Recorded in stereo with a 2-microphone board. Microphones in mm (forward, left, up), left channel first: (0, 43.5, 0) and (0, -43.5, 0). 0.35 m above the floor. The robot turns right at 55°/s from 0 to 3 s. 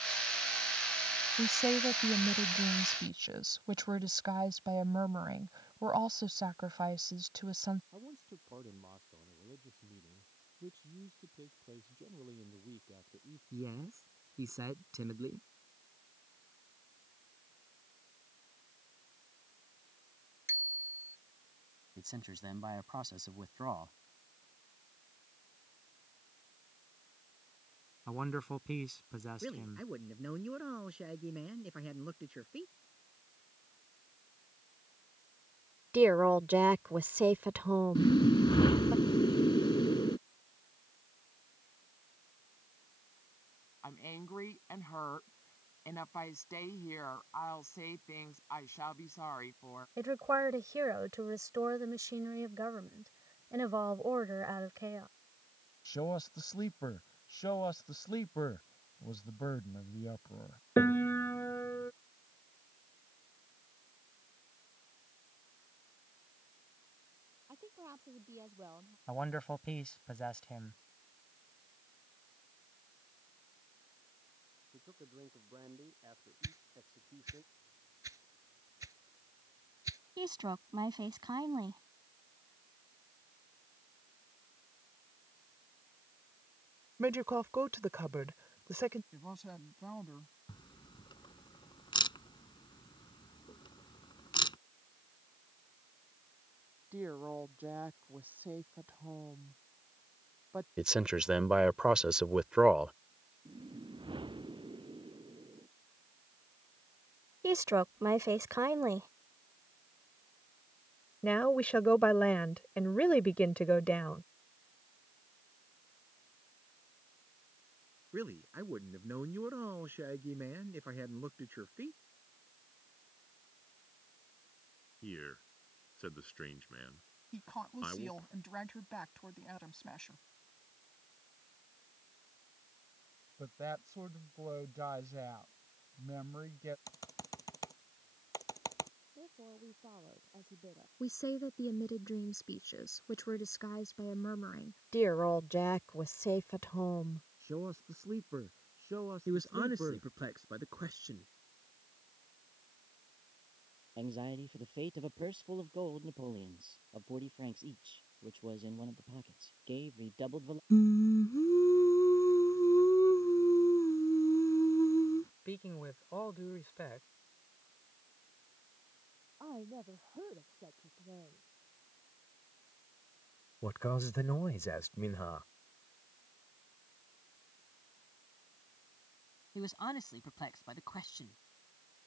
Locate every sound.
1.4 s a woman speaking: 175° left; by 7.8 s 95° right
7.9 s a man speaking: 50° right (ahead or behind)
13.5 s a man speaking: 40° right (ahead or behind)
20.5 s a bicycle bell: 30° right (ahead or behind)
22.0 s a man speaking: 55° right (ahead or behind)
28.1 s a man speaking: centre (ahead or behind)
29.4 s a man speaking: 10° right (ahead or behind)
35.9 s a woman speaking: 25° right (ahead or behind)
38.0 s a whoosh: 80° left
43.8 s a woman speaking: 35° left (ahead or behind)
50.0 s a woman speaking: 45° right (ahead or behind)
55.9 s a man speaking: 55° left (ahead or behind)
60.8 s a piano: 25° left (ahead or behind)
67.5 s a woman speaking: 35° right (ahead or behind)
69.1 s a man speaking: 10° left (ahead or behind)
74.7 s a man speaking: 55° right (ahead or behind)
76.4 s a whoosh: 45° right (ahead or behind)
80.2 s a woman speaking: 60° right (ahead or behind)
87.0 s a woman speaking: 30° right (ahead or behind)
89.1 s a woman speaking: centre (ahead or behind)
90.5 s a camera shutter: 80° left
96.9 s a woman speaking: 20° right (ahead or behind)
100.8 s a man speaking: 10° right (ahead or behind)
103.5 s a whoosh: 90° right
107.4 s a woman speaking: 40° right (ahead or behind)
111.2 s a woman speaking: 15° left (ahead or behind)
118.1 s a man speaking: 25° right (ahead or behind)
125.0 s a man speaking: 15° left (ahead or behind)
127.3 s a woman speaking: 10° left (ahead or behind)
133.4 s a woman speaking: 40° right (ahead or behind)
136.9 s typing on a keyboard: 45° left (ahead or behind)
139.2 s a woman speaking: 75° right (ahead or behind)
141.0 s a woman speaking: 40° left (ahead or behind)
144.9 s a woman speaking: 35° left (ahead or behind)
147.4 s a man speaking: 35° right (ahead or behind)
149.3 s a man speaking: 50° right (ahead or behind)
154.0 s a man speaking: 80° right
160.7 s singing: 40° left (ahead or behind)
165.4 s a man speaking: 25° left (ahead or behind)
169.4 s a woman speaking: 40° right (ahead or behind)
173.6 s a man speaking: 35° left (ahead or behind)
179.6 s a man speaking: 55° left (ahead or behind)